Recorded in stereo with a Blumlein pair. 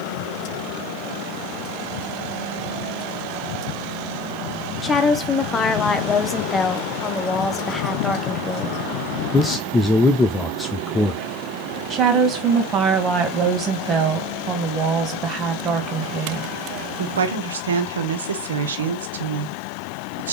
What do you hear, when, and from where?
4.8 s a woman speaking: 15° left, 1.1 m
9.3 s a man speaking: 10° left, 0.6 m
11.9 s a woman speaking: 25° right, 2 m
17.0 s a woman speaking: 70° right, 1.5 m